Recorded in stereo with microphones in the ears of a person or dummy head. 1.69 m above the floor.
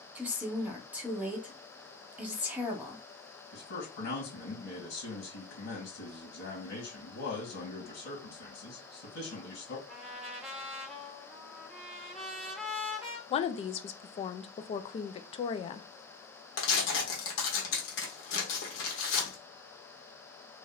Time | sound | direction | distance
0.1 | a woman speaking | 5° right (ahead or behind) | 1.2 m
3.5 | a man speaking | 70° left (ahead or behind) | 1.8 m
9.9 | a trumpet | 5° left (ahead or behind) | 1.3 m
13.3 | a woman speaking | 40° left (ahead or behind) | 0.6 m
16.6 | tearing paper | 75° left (ahead or behind) | 1.5 m